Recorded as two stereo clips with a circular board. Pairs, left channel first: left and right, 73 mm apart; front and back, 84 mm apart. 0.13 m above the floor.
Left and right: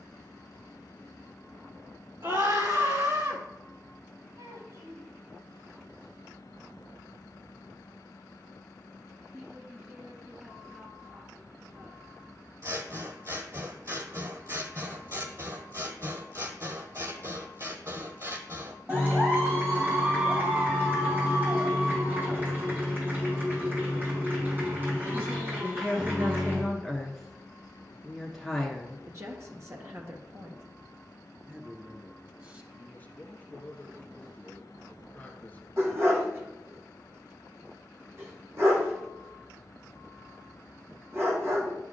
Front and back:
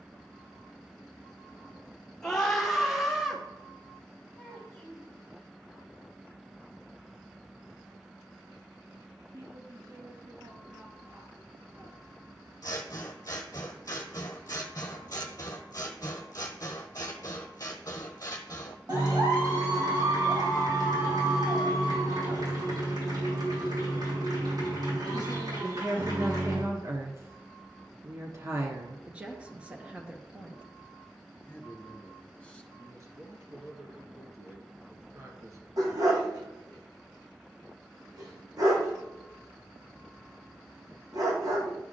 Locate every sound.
2.2 s a scream: 80° right, 2.5 m; by 3.4 s 95° right, 4 m
4.3 s a child speaking: 100° right, 3.5 m
9.3 s a woman speaking: 140° right, 3 m
12.6 s scissors: 45° right, 1.2 m
18.9 s a clap: 150° right, 4 m
25.6 s a woman speaking: straight behind, 1.5 m
29.1 s a woman speaking: 110° right, 1.6 m
31.5 s a man speaking: 50° right, 1.5 m
32.8 s a man speaking: 145° left, 1.6 m
35.8 s a dog barking: 140° right, 2.5 m